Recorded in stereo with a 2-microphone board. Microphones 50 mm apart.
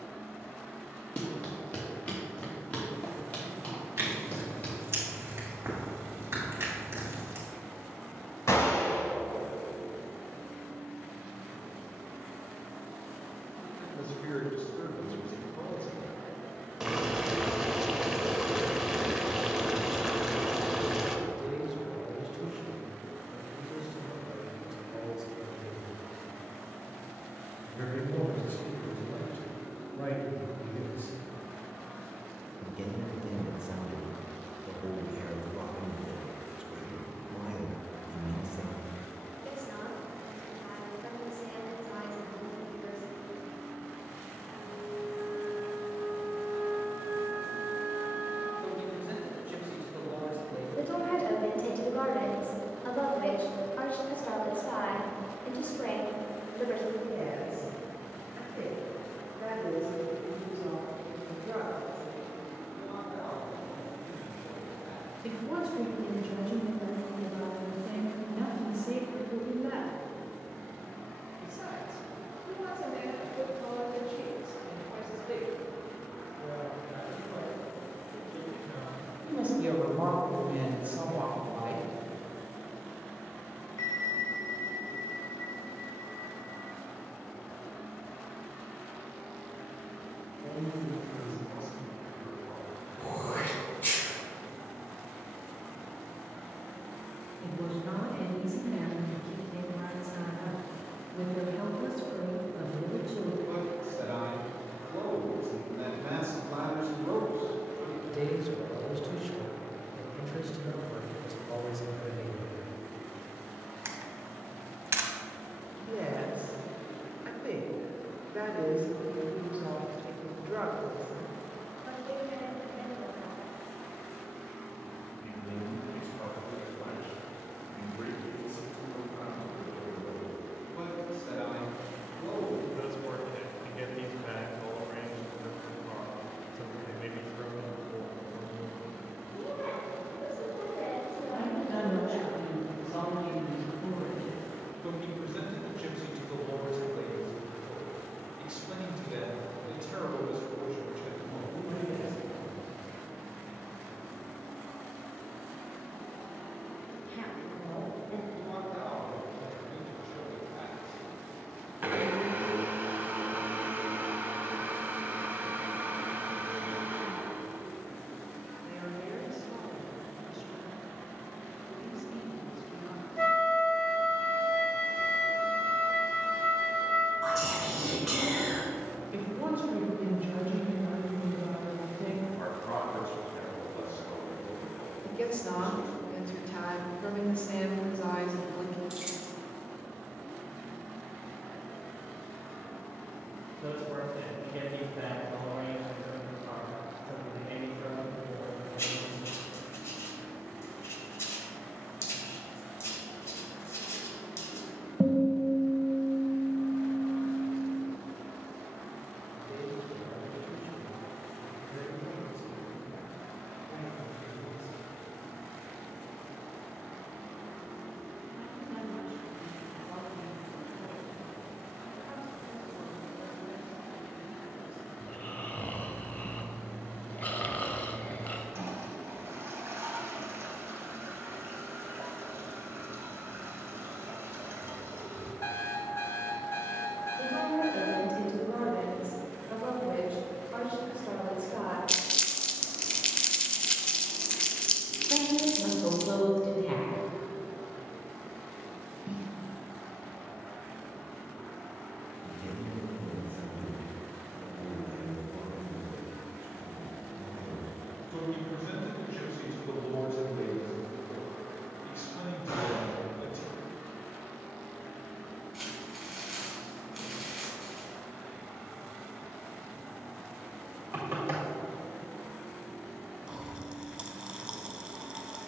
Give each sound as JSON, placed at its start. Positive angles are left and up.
{"t": 1.2, "sound": "running footsteps", "side_deg": 30, "distance_m": 2.0}
{"t": 4.0, "sound": "tearing paper", "side_deg": -50, "distance_m": 2.0}
{"t": 8.5, "sound": "a gunshot", "side_deg": 70, "distance_m": 1.2}
{"t": 13.6, "sound": "a man speaking", "side_deg": 30, "distance_m": 0.9}
{"t": 16.8, "sound": "boiling", "side_deg": -10, "distance_m": 0.7}
{"t": 21.3, "sound": "a man speaking", "side_deg": -10, "distance_m": 1.2}
{"t": 27.7, "sound": "a man speaking", "side_deg": 45, "distance_m": 1.7}
{"t": 32.6, "sound": "a man speaking", "side_deg": -15, "distance_m": 0.9}
{"t": 39.3, "sound": "a woman speaking", "side_deg": 20, "distance_m": 1.9}
{"t": 44.5, "sound": "a flute", "side_deg": -45, "distance_m": 1.0}
{"t": 48.6, "sound": "a man speaking", "side_deg": -35, "distance_m": 1.5}
{"t": 50.8, "sound": "a woman speaking", "side_deg": 35, "distance_m": 1.3}
{"t": 56.9, "sound": "a woman speaking", "side_deg": -40, "distance_m": 1.4}
{"t": 62.7, "sound": "a man speaking", "side_deg": 55, "distance_m": 1.8}
{"t": 65.2, "sound": "a woman speaking", "side_deg": -15, "distance_m": 0.9}
{"t": 71.4, "sound": "a woman speaking", "side_deg": -15, "distance_m": 1.0}
{"t": 76.4, "sound": "a woman speaking", "side_deg": 25, "distance_m": 1.5}
{"t": 79.2, "sound": "a woman speaking", "side_deg": -30, "distance_m": 1.3}
{"t": 83.8, "sound": "a bell", "side_deg": 75, "distance_m": 0.7}
{"t": 90.2, "sound": "a man speaking", "side_deg": 40, "distance_m": 2.0}
{"t": 93.0, "sound": "throat clearing", "side_deg": 40, "distance_m": 1.8}
{"t": 97.4, "sound": "a woman speaking", "side_deg": 0, "distance_m": 1.0}
{"t": 103.5, "sound": "a man speaking", "side_deg": -55, "distance_m": 2.0}
{"t": 108.0, "sound": "a man speaking", "side_deg": 0, "distance_m": 1.1}
{"t": 113.8, "sound": "a camera shutter", "side_deg": -60, "distance_m": 0.7}
{"t": 115.8, "sound": "a woman speaking", "side_deg": -30, "distance_m": 0.8}
{"t": 121.8, "sound": "a woman speaking", "side_deg": -15, "distance_m": 2.5}
{"t": 125.2, "sound": "a man speaking", "side_deg": 40, "distance_m": 2.0}
{"t": 130.8, "sound": "a man speaking", "side_deg": 25, "distance_m": 1.9}
{"t": 132.7, "sound": "a man speaking", "side_deg": 5, "distance_m": 1.0}
{"t": 139.2, "sound": "a woman speaking", "side_deg": 45, "distance_m": 1.8}
{"t": 141.3, "sound": "a woman speaking", "side_deg": 70, "distance_m": 2.0}
{"t": 144.8, "sound": "a man speaking", "side_deg": -20, "distance_m": 1.2}
{"t": 151.3, "sound": "a woman speaking", "side_deg": 50, "distance_m": 1.7}
{"t": 156.9, "sound": "a woman speaking", "side_deg": 35, "distance_m": 1.1}
{"t": 158.3, "sound": "a man speaking", "side_deg": 15, "distance_m": 2.0}
{"t": 161.8, "sound": "a blender", "side_deg": -40, "distance_m": 0.5}
{"t": 168.7, "sound": "a woman speaking", "side_deg": -5, "distance_m": 0.9}
{"t": 173.2, "sound": "a flute", "side_deg": 20, "distance_m": 0.8}
{"t": 177.2, "sound": "whispering", "side_deg": 0, "distance_m": 0.9}
{"t": 179.1, "sound": "a woman speaking", "side_deg": -35, "distance_m": 1.4}
{"t": 182.2, "sound": "a man speaking", "side_deg": 60, "distance_m": 1.9}
{"t": 185.0, "sound": "a woman speaking", "side_deg": 25, "distance_m": 0.9}
{"t": 188.9, "sound": "keys jangling", "side_deg": -15, "distance_m": 0.7}
{"t": 193.6, "sound": "a man speaking", "side_deg": -35, "distance_m": 1.3}
{"t": 198.8, "sound": "writing", "side_deg": 60, "distance_m": 1.0}
{"t": 205.0, "sound": "a guitar", "side_deg": -25, "distance_m": 0.8}
{"t": 209.3, "sound": "a man speaking", "side_deg": -40, "distance_m": 1.0}
{"t": 211.6, "sound": "a man speaking", "side_deg": 65, "distance_m": 1.8}
{"t": 218.3, "sound": "a woman speaking", "side_deg": -20, "distance_m": 1.2}
{"t": 225.0, "sound": "snoring", "side_deg": 35, "distance_m": 0.5}
{"t": 228.6, "sound": "a toilet flushing", "side_deg": -55, "distance_m": 0.9}
{"t": 235.4, "sound": "an alarm clock", "side_deg": 55, "distance_m": 0.9}
{"t": 237.2, "sound": "a woman speaking", "side_deg": -25, "distance_m": 1.6}
{"t": 241.9, "sound": "crumpling", "side_deg": 20, "distance_m": 0.5}
{"t": 245.1, "sound": "a woman speaking", "side_deg": 15, "distance_m": 0.9}
{"t": 249.1, "sound": "a snare drum", "side_deg": -30, "distance_m": 0.7}
{"t": 252.2, "sound": "a man speaking", "side_deg": -40, "distance_m": 1.9}
{"t": 258.1, "sound": "a man speaking", "side_deg": 50, "distance_m": 2.5}
{"t": 262.5, "sound": "a gunshot", "side_deg": 80, "distance_m": 1.9}
{"t": 265.5, "sound": "crumpling", "side_deg": 0, "distance_m": 2.5}
{"t": 270.9, "sound": "knocking", "side_deg": -50, "distance_m": 1.7}
{"t": 273.3, "sound": "a pop", "side_deg": -20, "distance_m": 0.6}